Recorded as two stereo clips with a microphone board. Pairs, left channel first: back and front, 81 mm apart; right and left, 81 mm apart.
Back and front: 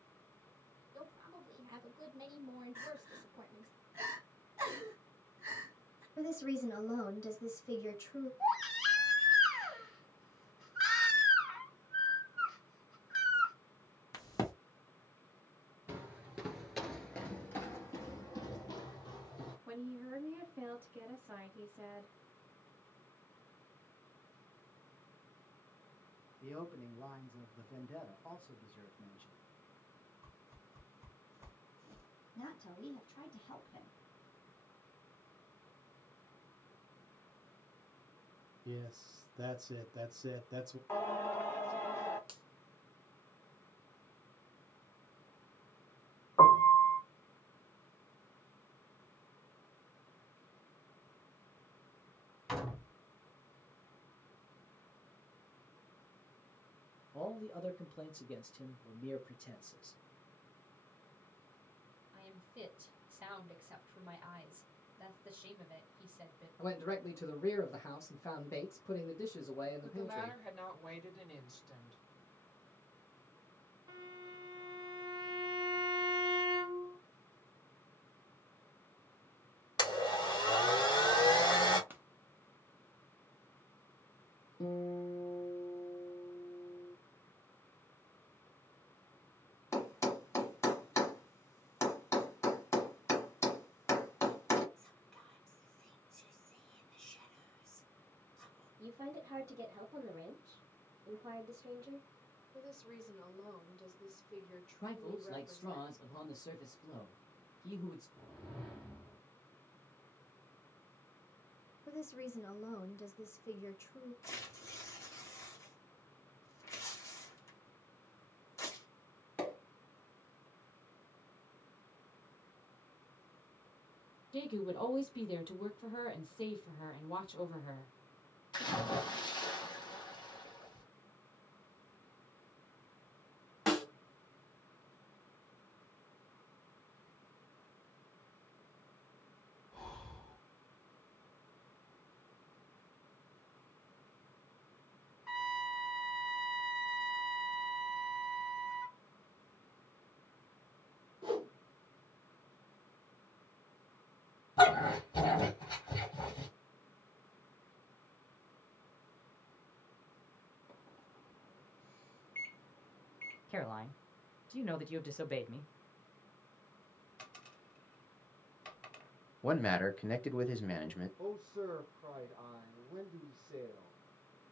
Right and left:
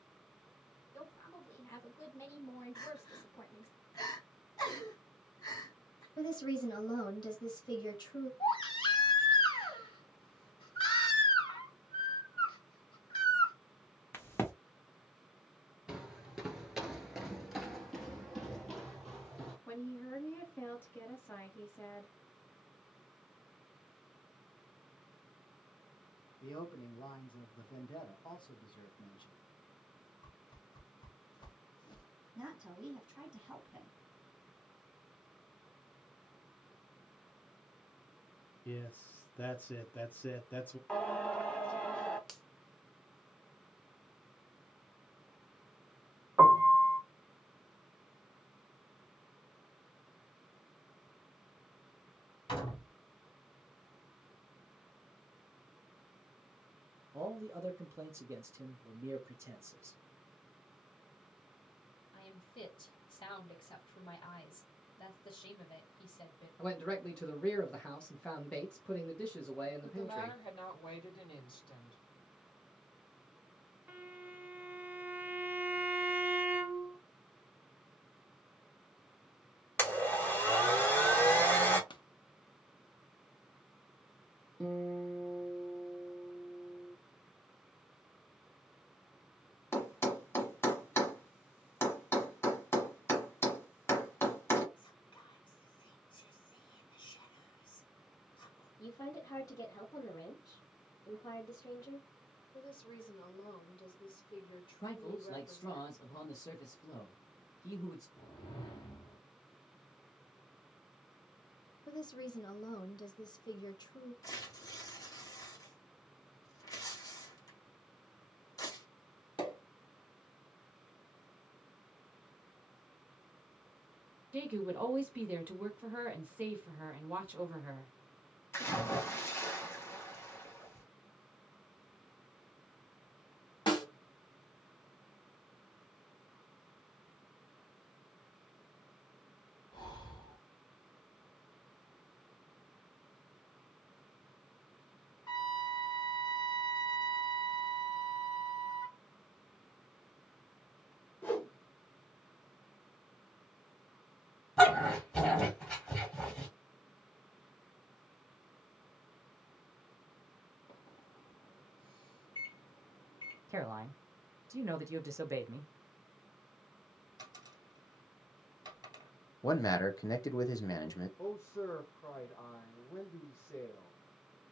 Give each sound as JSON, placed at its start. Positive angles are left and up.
{"t": 0.9, "sound": "a woman speaking", "azimuth_deg": -35, "distance_m": 1.7}
{"t": 2.8, "sound": "crying", "azimuth_deg": -55, "distance_m": 1.7}
{"t": 6.2, "sound": "a woman speaking", "azimuth_deg": -120, "distance_m": 1.5}
{"t": 8.4, "sound": "a baby crying", "azimuth_deg": -90, "distance_m": 1.8}
{"t": 14.1, "sound": "a crack", "azimuth_deg": -145, "distance_m": 0.9}
{"t": 15.9, "sound": "footsteps", "azimuth_deg": 15, "distance_m": 1.1}
{"t": 19.7, "sound": "a woman speaking", "azimuth_deg": -50, "distance_m": 0.7}
{"t": 26.4, "sound": "a man speaking", "azimuth_deg": -105, "distance_m": 0.9}
{"t": 30.2, "sound": "a whoosh", "azimuth_deg": -60, "distance_m": 0.8}
{"t": 32.4, "sound": "a woman speaking", "azimuth_deg": 175, "distance_m": 1.7}
{"t": 38.6, "sound": "a man speaking", "azimuth_deg": -25, "distance_m": 0.6}
{"t": 40.9, "sound": "singing", "azimuth_deg": -155, "distance_m": 1.0}
{"t": 42.3, "sound": "a finger snap", "azimuth_deg": -5, "distance_m": 0.6}
{"t": 46.4, "sound": "a piano", "azimuth_deg": 150, "distance_m": 1.2}
{"t": 52.5, "sound": "a door slam", "azimuth_deg": -95, "distance_m": 1.8}
{"t": 57.1, "sound": "a man speaking", "azimuth_deg": 115, "distance_m": 0.6}
{"t": 62.1, "sound": "a woman speaking", "azimuth_deg": -75, "distance_m": 1.4}
{"t": 66.6, "sound": "a man speaking", "azimuth_deg": -160, "distance_m": 0.9}
{"t": 69.8, "sound": "a woman speaking", "azimuth_deg": -95, "distance_m": 1.7}
{"t": 73.9, "sound": "a violin", "azimuth_deg": 25, "distance_m": 0.6}
{"t": 79.8, "sound": "a blender", "azimuth_deg": -155, "distance_m": 1.2}
{"t": 81.9, "sound": "a pop", "azimuth_deg": -65, "distance_m": 0.6}
{"t": 84.6, "sound": "a guitar", "azimuth_deg": 180, "distance_m": 1.2}
{"t": 89.7, "sound": "a thud", "azimuth_deg": -135, "distance_m": 1.3}
{"t": 94.8, "sound": "whispering", "azimuth_deg": -100, "distance_m": 1.9}
{"t": 98.8, "sound": "a woman speaking", "azimuth_deg": -50, "distance_m": 1.1}
{"t": 102.5, "sound": "a woman speaking", "azimuth_deg": -100, "distance_m": 1.7}
{"t": 104.8, "sound": "a man speaking", "azimuth_deg": -135, "distance_m": 0.8}
{"t": 108.2, "sound": "a whoosh", "azimuth_deg": -100, "distance_m": 1.4}
{"t": 111.9, "sound": "a woman speaking", "azimuth_deg": -120, "distance_m": 0.6}
{"t": 114.2, "sound": "tearing paper", "azimuth_deg": -130, "distance_m": 1.0}
{"t": 119.4, "sound": "a pop", "azimuth_deg": -105, "distance_m": 1.7}
{"t": 124.3, "sound": "a woman speaking", "azimuth_deg": 160, "distance_m": 1.2}
{"t": 128.5, "sound": "a splash", "azimuth_deg": -150, "distance_m": 1.0}
{"t": 133.7, "sound": "a snare drum", "azimuth_deg": -90, "distance_m": 1.8}
{"t": 139.7, "sound": "breathing", "azimuth_deg": -95, "distance_m": 1.3}
{"t": 145.3, "sound": "a trumpet", "azimuth_deg": -80, "distance_m": 1.0}
{"t": 151.2, "sound": "a whoosh", "azimuth_deg": -20, "distance_m": 0.8}
{"t": 154.6, "sound": "a dog barking", "azimuth_deg": -170, "distance_m": 1.6}
{"t": 160.7, "sound": "a microwave", "azimuth_deg": -110, "distance_m": 1.1}
{"t": 163.5, "sound": "a man speaking", "azimuth_deg": 115, "distance_m": 0.6}
{"t": 167.2, "sound": "a dropped coin", "azimuth_deg": 100, "distance_m": 1.5}
{"t": 169.4, "sound": "a man speaking", "azimuth_deg": -110, "distance_m": 0.6}
{"t": 171.2, "sound": "a man speaking", "azimuth_deg": -30, "distance_m": 1.0}